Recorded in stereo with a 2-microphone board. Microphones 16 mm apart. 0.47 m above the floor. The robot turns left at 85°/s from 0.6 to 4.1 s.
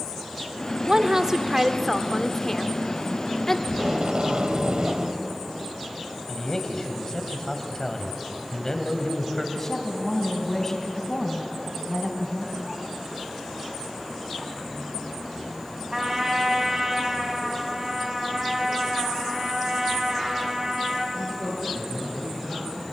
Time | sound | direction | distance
0.9 | a woman speaking | 85° right | 1.1 m
3.7 | tape being pulled | 30° right | 2 m
6.3 | a man speaking | 30° left (ahead or behind) | 3 m
9.6 | a woman speaking | 20° left (ahead or behind) | 4.5 m
15.9 | a trumpet | 25° right (ahead or behind) | 4.5 m
21.1 | a man speaking | 65° right (ahead or behind) | 8.5 m